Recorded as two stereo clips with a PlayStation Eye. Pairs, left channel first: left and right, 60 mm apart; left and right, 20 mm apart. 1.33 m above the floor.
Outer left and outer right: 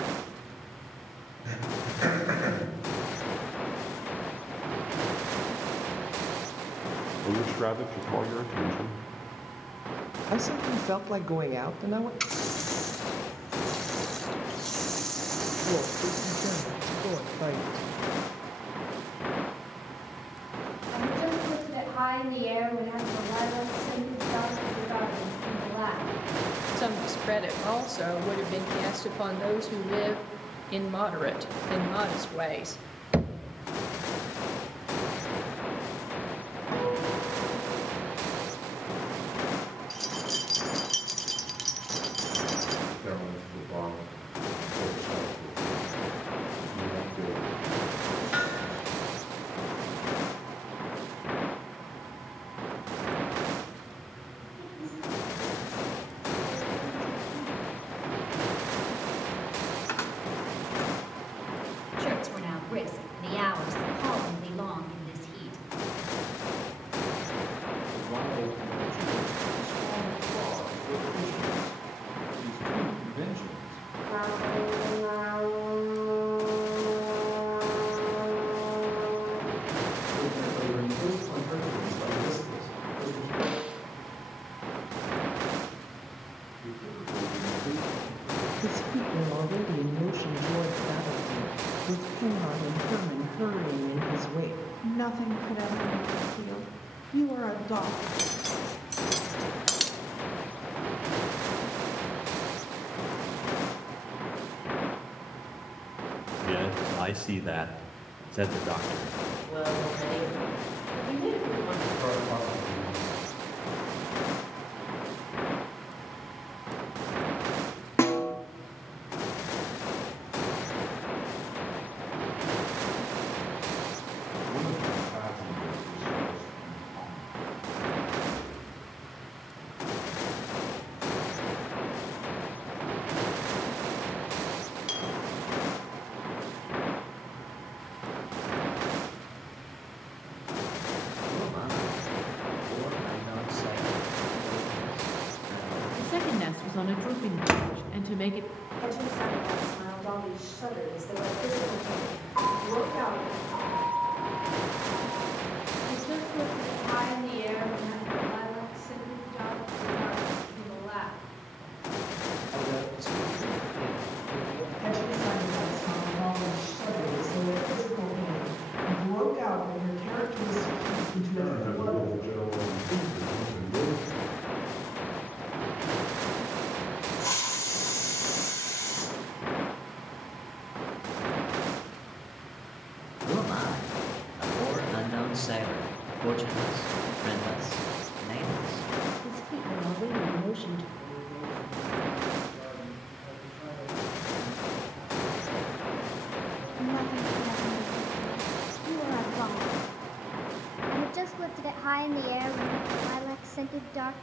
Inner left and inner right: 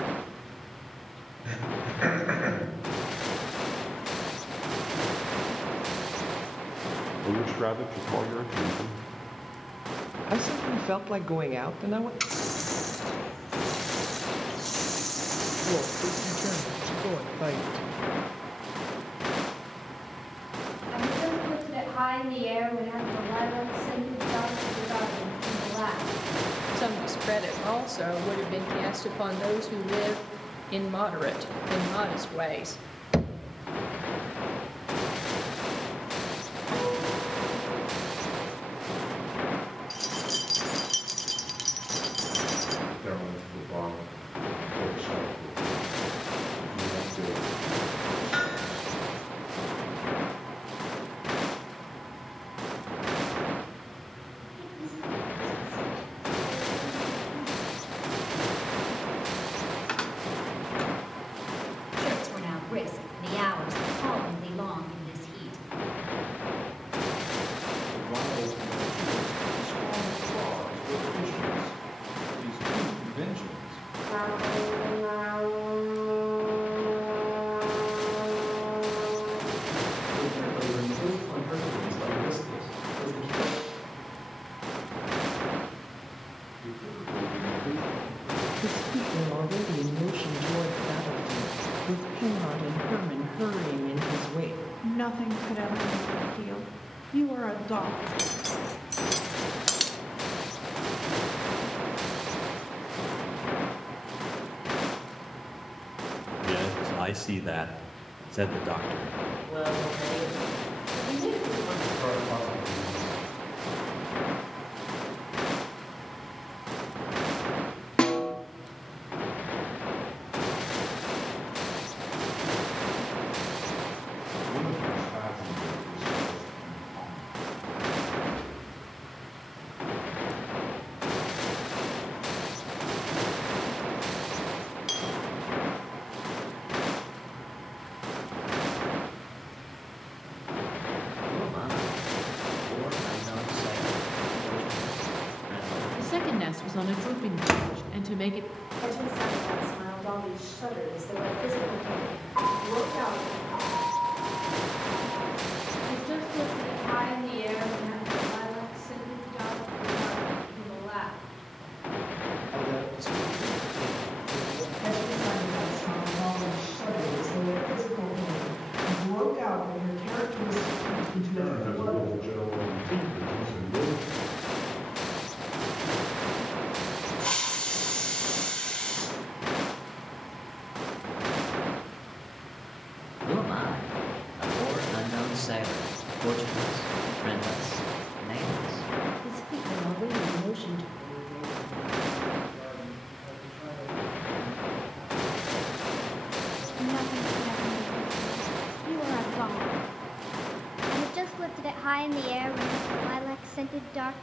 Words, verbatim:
Will your strategy call your attention? I simply felt like going out, and I went. Whoa, please turn. Keep going. Fight. I'm going to lift it high in the air when having the light up sacred stars to the garden in the lap. Some discredit also would have been cast upon those who live in moderate and modest ways. Already in motion toward the battlefield, with Penrod and Herman hurrying in his wake. Nothing could ever make you heal. You are a dog. Yes, I see that, said the doctor. Well, Lorraine, have we made up your mind? Start possibly once. The second nest was on a drooping branch, and to make it... The touching sound of that smile, Doggy shuddered as though at physical pain. Broke out in... I had just lifted it high in the air when having the lilac scented stars of the garden came a laugh. I'll doubt to speak truth again. Petra sight of that smile, Dolly shuddered as though at physical pain, broke out in her characteristic heat into a flood of big business and go. Who am I? A poor, unknown sailor, fortuneless, friendless, nameless. His feet were already in motion to... Nothing could ever make you heal. You are a god. I had just lifted it high in the air when having the lilac-scented dark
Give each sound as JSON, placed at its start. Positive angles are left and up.
{"t": 1.4, "sound": "throat clearing", "side_deg": -70, "distance_m": 3.0}
{"t": 7.2, "sound": "a man speaking", "side_deg": 10, "distance_m": 0.8}
{"t": 10.3, "sound": "a woman speaking", "side_deg": -65, "distance_m": 0.9}
{"t": 12.2, "sound": "a running tap", "side_deg": 10, "distance_m": 1.3}
{"t": 15.6, "sound": "a woman speaking", "side_deg": -80, "distance_m": 0.6}
{"t": 20.9, "sound": "a woman speaking", "side_deg": -65, "distance_m": 8.5}
{"t": 26.8, "sound": "a woman speaking", "side_deg": 0, "distance_m": 1.1}
{"t": 33.1, "sound": "knocking", "side_deg": -25, "distance_m": 0.5}
{"t": 36.7, "sound": "a guitar", "side_deg": 55, "distance_m": 4.5}
{"t": 39.9, "sound": "keys jangling", "side_deg": 5, "distance_m": 0.8}
{"t": 42.9, "sound": "a man speaking", "side_deg": -85, "distance_m": 5.5}
{"t": 48.3, "sound": "hammering", "side_deg": -30, "distance_m": 4.5}
{"t": 54.4, "sound": "a woman speaking", "side_deg": -60, "distance_m": 5.0}
{"t": 59.9, "sound": "a cupboard door", "side_deg": 45, "distance_m": 1.1}
{"t": 62.0, "sound": "a woman speaking", "side_deg": -5, "distance_m": 3.0}
{"t": 67.9, "sound": "a man speaking", "side_deg": -50, "distance_m": 3.5}
{"t": 74.1, "sound": "a trumpet", "side_deg": -70, "distance_m": 3.5}
{"t": 80.1, "sound": "a man speaking", "side_deg": -70, "distance_m": 6.5}
{"t": 83.4, "sound": "a snare drum", "side_deg": -20, "distance_m": 0.6}
{"t": 86.6, "sound": "a man speaking", "side_deg": -45, "distance_m": 8.0}
{"t": 88.6, "sound": "a woman speaking", "side_deg": -60, "distance_m": 1.1}
{"t": 94.8, "sound": "a woman speaking", "side_deg": 75, "distance_m": 1.5}
{"t": 98.1, "sound": "cutlery clinking", "side_deg": 5, "distance_m": 0.7}
{"t": 106.4, "sound": "a man speaking", "side_deg": -20, "distance_m": 1.3}
{"t": 109.5, "sound": "a woman speaking", "side_deg": 5, "distance_m": 5.5}
{"t": 111.8, "sound": "a man speaking", "side_deg": -70, "distance_m": 6.0}
{"t": 118.0, "sound": "a snare drum", "side_deg": 50, "distance_m": 1.1}
{"t": 124.5, "sound": "a man speaking", "side_deg": -35, "distance_m": 2.0}
{"t": 128.3, "sound": "a gunshot", "side_deg": 45, "distance_m": 4.0}
{"t": 134.9, "sound": "a bell", "side_deg": -20, "distance_m": 2.5}
{"t": 141.3, "sound": "a man speaking", "side_deg": -85, "distance_m": 2.5}
{"t": 146.0, "sound": "a woman speaking", "side_deg": 25, "distance_m": 1.2}
{"t": 147.5, "sound": "a door slam", "side_deg": -15, "distance_m": 1.3}
{"t": 148.8, "sound": "a woman speaking", "side_deg": -10, "distance_m": 8.5}
{"t": 152.3, "sound": "a piano", "side_deg": 25, "distance_m": 5.5}
{"t": 155.8, "sound": "a woman speaking", "side_deg": 0, "distance_m": 3.0}
{"t": 162.5, "sound": "a man speaking", "side_deg": 5, "distance_m": 2.0}
{"t": 164.8, "sound": "a woman speaking", "side_deg": 0, "distance_m": 8.5}
{"t": 171.3, "sound": "a man speaking", "side_deg": 45, "distance_m": 4.5}
{"t": 177.2, "sound": "a hiss", "side_deg": 55, "distance_m": 3.0}
{"t": 183.3, "sound": "a man speaking", "side_deg": 5, "distance_m": 1.8}
{"t": 189.2, "sound": "a woman speaking", "side_deg": 10, "distance_m": 1.1}
{"t": 190.9, "sound": "a man speaking", "side_deg": -15, "distance_m": 8.5}
{"t": 196.8, "sound": "a woman speaking", "side_deg": 60, "distance_m": 0.8}
{"t": 200.9, "sound": "a woman speaking", "side_deg": -55, "distance_m": 0.7}